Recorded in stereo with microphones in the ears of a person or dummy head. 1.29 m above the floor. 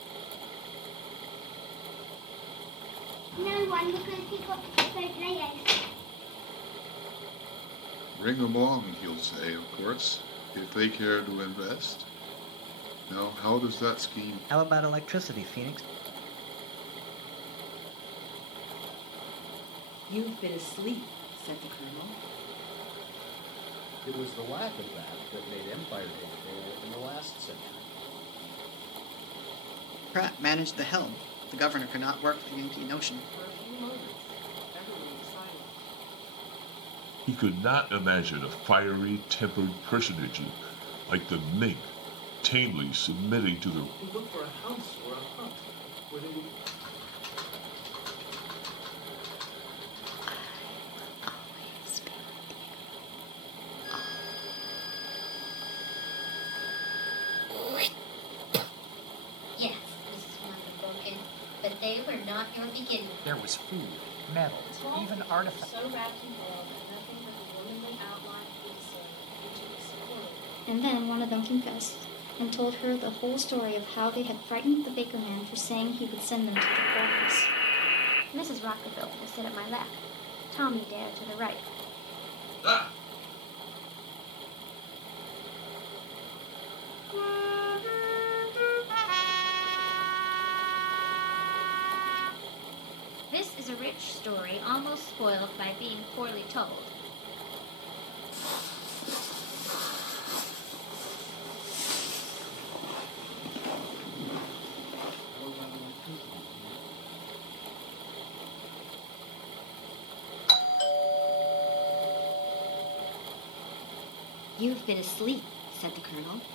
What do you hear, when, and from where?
3.3 s a child speaking: 15° right (ahead or behind), 0.7 m; by 6.1 s 10° left (ahead or behind), 2.5 m
8.2 s a man speaking: 65° left (ahead or behind), 1.2 m
14.5 s a man speaking: 60° right (ahead or behind), 0.7 m
20.1 s a woman speaking: 45° left (ahead or behind), 2 m
24.1 s a man speaking: 15° left (ahead or behind), 1.3 m
30.1 s a man speaking: 50° left (ahead or behind), 0.9 m
33.3 s a woman speaking: 30° left (ahead or behind), 4 m
37.3 s a man speaking: 75° right (ahead or behind), 0.5 m
44.0 s a man speaking: 15° left (ahead or behind), 4.5 m
46.5 s typing on a keyboard: 30° left (ahead or behind), 5 m
50.3 s whispering: 15° left (ahead or behind), 0.6 m
53.8 s a flute: 50° left (ahead or behind), 6.5 m
57.5 s throat clearing: 25° right (ahead or behind), 0.6 m
59.6 s a woman speaking: 60° left (ahead or behind), 5.5 m
63.2 s a man speaking: 70° right (ahead or behind), 0.6 m
64.7 s a woman speaking: 50° left (ahead or behind), 5.5 m
70.7 s a woman speaking: 35° left (ahead or behind), 1.5 m
76.6 s a buzzer: 55° left (ahead or behind), 0.7 m
78.3 s a woman speaking: 15° left (ahead or behind), 1.3 m
82.6 s a shout: 25° left (ahead or behind), 6.5 m
87.1 s a flute: 50° left (ahead or behind), 4 m
88.9 s a trumpet: 50° right (ahead or behind), 0.9 m
93.3 s a woman speaking: 50° left (ahead or behind), 1.9 m
98.3 s footsteps: 50° left (ahead or behind), 1.9 m; by 105.2 s 60° left (ahead or behind), 5 m
105.3 s a man speaking: 25° left (ahead or behind), 4.5 m
110.5 s a doorbell: 70° left (ahead or behind), 4 m
114.6 s a woman speaking: 75° left (ahead or behind), 1.4 m